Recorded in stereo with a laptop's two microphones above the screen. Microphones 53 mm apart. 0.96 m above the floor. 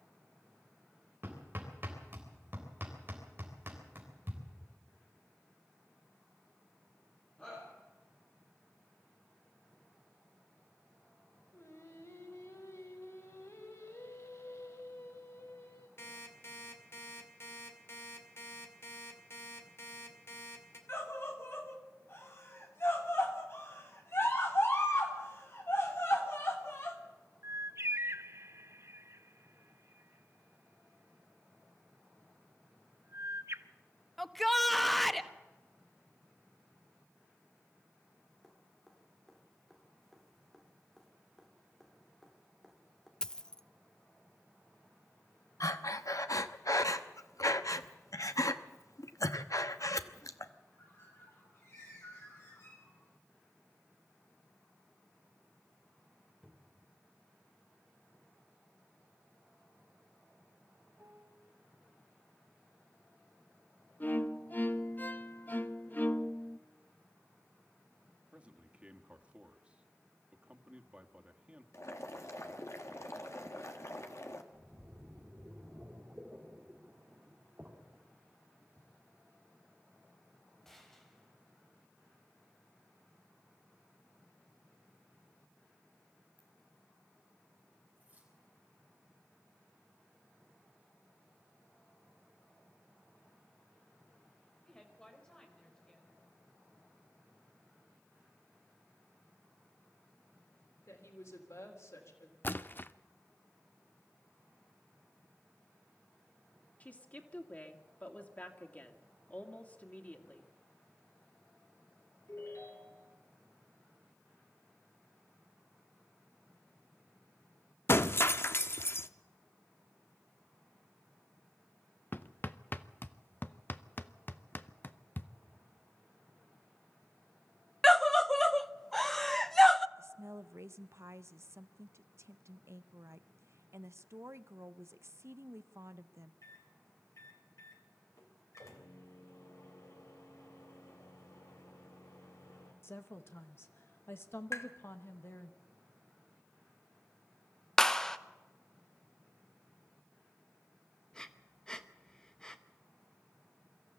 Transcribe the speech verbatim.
Oh, God! Accompanied by but a handful. We had quite a time there together. That he was above such a... She skipped away, but was back again, almost immediately. Of raisin pies is something to tempt an anchorite, and the story girl was exceedingly fond of them. Several times I stumbled upon him there.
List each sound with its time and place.
1.2 s hammering: 40° right (ahead or behind), 3.5 m
7.4 s a shout: 25° left (ahead or behind), 9.5 m
11.5 s singing: 65° left (ahead or behind), 3.5 m
16.0 s an alarm clock: 50° left (ahead or behind), 2.5 m
20.9 s a scream: 50° left (ahead or behind), 3 m
27.4 s a bird: 60° right (ahead or behind), 0.8 m
34.2 s a shout: centre (ahead or behind), 1.1 m
38.4 s dripping: 5° left (ahead or behind), 2.0 m
43.2 s a dropped coin: 15° left (ahead or behind), 0.6 m
45.6 s breathing: 85° left, 0.9 m
50.7 s a bird: 55° left (ahead or behind), 6.5 m
56.4 s a cupboard door: 10° right (ahead or behind), 1.3 m
61.0 s a piano: 55° right (ahead or behind), 3 m
64.0 s a violin: 35° left (ahead or behind), 0.6 m
68.3 s a man speaking: 25° right (ahead or behind), 1.7 m
71.7 s boiling: 60° left (ahead or behind), 1.5 m
74.5 s a splash: 30° right (ahead or behind), 2.5 m
80.7 s a gunshot: 10° left (ahead or behind), 2.5 m
86.4 s a ringtone: 25° left (ahead or behind), 3 m
88.0 s keys jangling: 25° right (ahead or behind), 5.5 m
94.6 s a woman speaking: 15° left (ahead or behind), 3.5 m
100.9 s a woman speaking: 65° left (ahead or behind), 3.5 m
102.4 s a splash: 40° left (ahead or behind), 0.7 m
106.8 s a woman speaking: 30° left (ahead or behind), 2 m
112.3 s a ringtone: 60° left (ahead or behind), 7.5 m
117.9 s breaking glass: 45° left (ahead or behind), 0.6 m
122.1 s hammering: 40° left (ahead or behind), 0.6 m
127.8 s a scream: 5° left (ahead or behind), 0.5 m
130.0 s a woman speaking: 55° right (ahead or behind), 0.6 m
136.4 s a microwave: 85° left, 3 m
142.8 s a woman speaking: 50° left (ahead or behind), 1.2 m
144.5 s tapping: 60° left (ahead or behind), 1.1 m
147.8 s a clap: 10° left (ahead or behind), 0.6 m
151.1 s breathing: 15° left (ahead or behind), 0.8 m